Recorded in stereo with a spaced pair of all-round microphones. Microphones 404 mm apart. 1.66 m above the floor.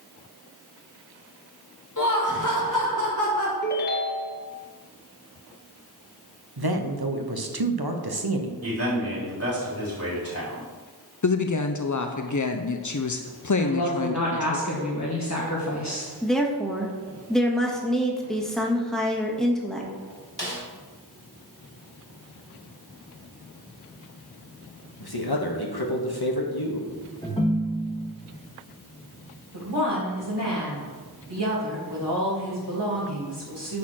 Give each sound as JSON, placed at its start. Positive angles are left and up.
{"t": 2.0, "sound": "laughter", "side_deg": 50, "distance_m": 2.0}
{"t": 3.6, "sound": "a ringtone", "side_deg": 25, "distance_m": 1.1}
{"t": 6.6, "sound": "a man speaking", "side_deg": -65, "distance_m": 1.0}
{"t": 8.6, "sound": "a man speaking", "side_deg": -35, "distance_m": 3.5}
{"t": 11.2, "sound": "a woman speaking", "side_deg": 45, "distance_m": 0.5}
{"t": 13.6, "sound": "a woman speaking", "side_deg": 45, "distance_m": 1.6}
{"t": 16.2, "sound": "a woman speaking", "side_deg": 0, "distance_m": 1.5}
{"t": 20.4, "sound": "a snare drum", "side_deg": 30, "distance_m": 2.5}
{"t": 25.0, "sound": "a man speaking", "side_deg": 65, "distance_m": 1.4}
{"t": 27.2, "sound": "a ringtone", "side_deg": 10, "distance_m": 1.5}
{"t": 29.5, "sound": "a woman speaking", "side_deg": -85, "distance_m": 3.0}